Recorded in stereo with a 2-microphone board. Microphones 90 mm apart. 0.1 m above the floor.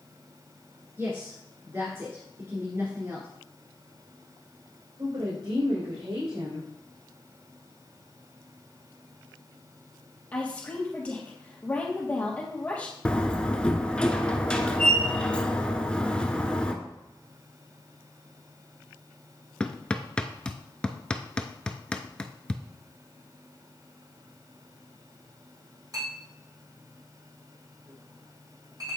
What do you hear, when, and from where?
1.0 s a woman speaking: 30° right (ahead or behind), 1.8 m
5.0 s a woman speaking: 70° right (ahead or behind), 3 m
10.3 s a woman speaking: 15° left (ahead or behind), 2.5 m
13.1 s a door slam: 10° left (ahead or behind), 0.8 m
19.6 s hammering: 10° left (ahead or behind), 0.6 m
25.9 s a clink: 45° right (ahead or behind), 2.5 m